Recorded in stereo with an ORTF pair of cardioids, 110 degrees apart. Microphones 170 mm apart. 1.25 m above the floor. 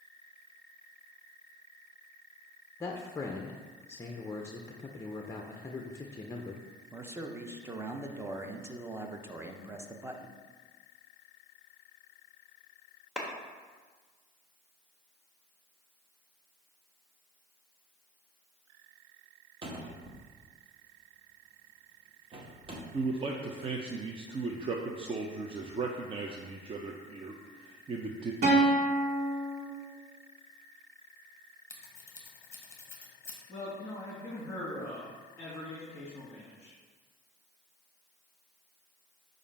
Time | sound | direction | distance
2.8 | a man speaking | 15° left | 0.5 m
6.9 | a man speaking | 15° right | 0.8 m
13.2 | a clap | 5° right | 1.3 m
19.6 | a cupboard door | 35° right | 1.1 m
22.9 | a man speaking | 30° right | 0.6 m
28.4 | a guitar | 65° right | 1.5 m
31.7 | scissors | 15° left | 1.3 m
33.5 | a man speaking | 15° left | 2.0 m